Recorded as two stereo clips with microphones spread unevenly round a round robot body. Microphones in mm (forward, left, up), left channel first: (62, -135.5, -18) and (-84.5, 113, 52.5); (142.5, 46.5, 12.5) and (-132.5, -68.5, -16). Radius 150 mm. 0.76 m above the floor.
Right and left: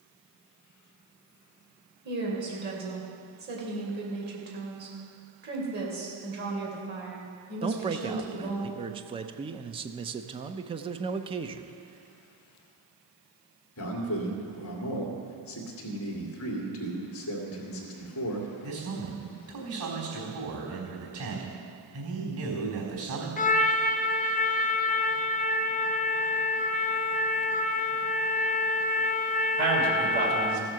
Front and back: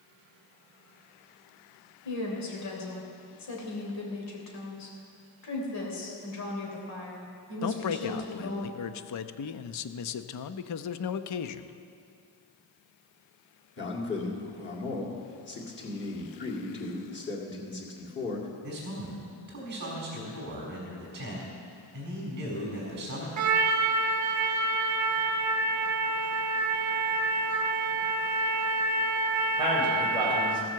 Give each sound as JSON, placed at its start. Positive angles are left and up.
{"t": 2.0, "sound": "a woman speaking", "azimuth_deg": 60, "distance_m": 3.0}
{"t": 7.6, "sound": "a man speaking", "azimuth_deg": 40, "distance_m": 0.6}
{"t": 13.8, "sound": "a man speaking", "azimuth_deg": -30, "distance_m": 2.0}
{"t": 18.6, "sound": "a man speaking", "azimuth_deg": 145, "distance_m": 4.0}
{"t": 23.4, "sound": "a trumpet", "azimuth_deg": -125, "distance_m": 0.7}
{"t": 29.6, "sound": "a man speaking", "azimuth_deg": 130, "distance_m": 3.5}